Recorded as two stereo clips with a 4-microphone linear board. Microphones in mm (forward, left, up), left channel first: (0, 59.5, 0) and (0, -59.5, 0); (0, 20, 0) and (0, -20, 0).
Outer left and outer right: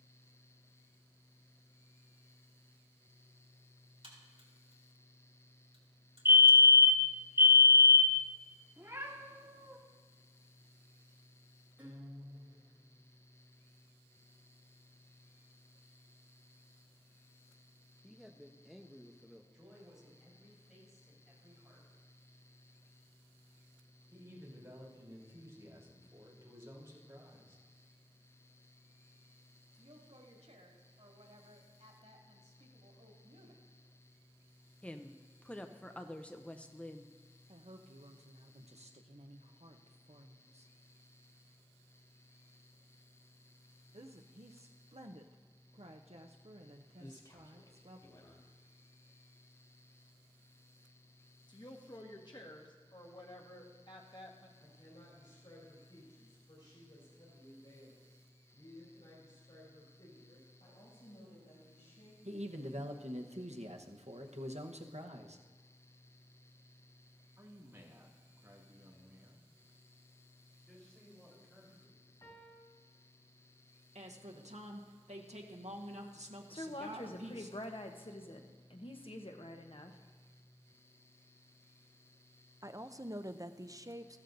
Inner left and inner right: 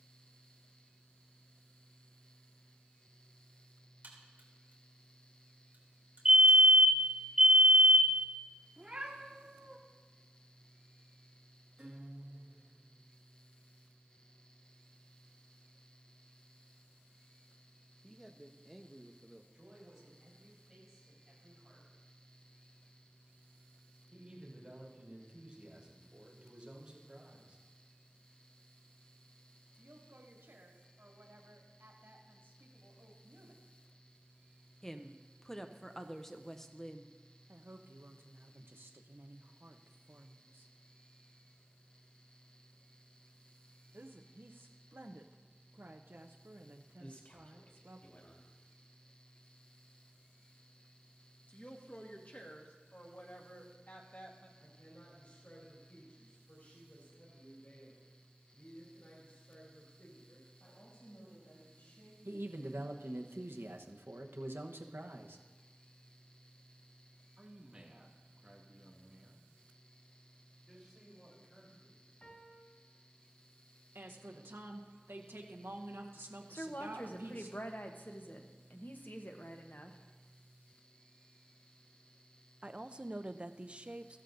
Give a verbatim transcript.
He had been angry with Philip. Joy was in every face and every heart. He even developed an enthusiasm for it to his own surprise. You'll throw your chair or whatever at that unspeakable old Newman. Him put up for others at West Lynn. I hope you won't allow them to stick in any hard forms. Isn't he splendid? Cried Jasper in intense surprise. Well, he went on. So you'll throw your chairs or whatever at that. I cannot describe her features, for she was heavily veiled. Neither can I describe her figure. I also know that she... He even developed an enthusiasm for it to his own surprise. Are you mad? Cried the young man. Just see what occurred. As for the time they've taken long enough to smoke the cigar. Sir Walter's a pretty bright-eyed citizen, and he sees it right enough. I also noted that these shapes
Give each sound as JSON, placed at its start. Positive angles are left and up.
{"t": 4.0, "sound": "a crack", "side_deg": -55, "distance_m": 2.5}
{"t": 6.2, "sound": "a fire alarm", "side_deg": -20, "distance_m": 1.0}
{"t": 8.8, "sound": "a cat meowing", "side_deg": -25, "distance_m": 1.4}
{"t": 11.8, "sound": "a guitar", "side_deg": -15, "distance_m": 6.0}
{"t": 18.0, "sound": "a man speaking", "side_deg": -5, "distance_m": 0.8}
{"t": 19.5, "sound": "a man speaking", "side_deg": -5, "distance_m": 6.5}
{"t": 24.1, "sound": "a man speaking", "side_deg": -25, "distance_m": 3.5}
{"t": 29.7, "sound": "a woman speaking", "side_deg": -80, "distance_m": 2.5}
{"t": 34.8, "sound": "a woman speaking", "side_deg": 10, "distance_m": 0.5}
{"t": 37.5, "sound": "a woman speaking", "side_deg": -75, "distance_m": 0.8}
{"t": 43.9, "sound": "a woman speaking", "side_deg": -65, "distance_m": 0.5}
{"t": 47.0, "sound": "a man speaking", "side_deg": 40, "distance_m": 2.5}
{"t": 51.5, "sound": "a woman speaking", "side_deg": 45, "distance_m": 1.5}
{"t": 54.6, "sound": "a woman speaking", "side_deg": 55, "distance_m": 4.0}
{"t": 60.6, "sound": "a woman speaking", "side_deg": 85, "distance_m": 6.5}
{"t": 62.2, "sound": "a man speaking", "side_deg": -75, "distance_m": 1.0}
{"t": 67.4, "sound": "a man speaking", "side_deg": -25, "distance_m": 2.0}
{"t": 70.7, "sound": "a man speaking", "side_deg": 5, "distance_m": 4.0}
{"t": 72.2, "sound": "a piano", "side_deg": 35, "distance_m": 2.5}
{"t": 74.0, "sound": "a woman speaking", "side_deg": -80, "distance_m": 1.3}
{"t": 76.5, "sound": "a woman speaking", "side_deg": 55, "distance_m": 1.0}
{"t": 82.6, "sound": "a woman speaking", "side_deg": -30, "distance_m": 0.5}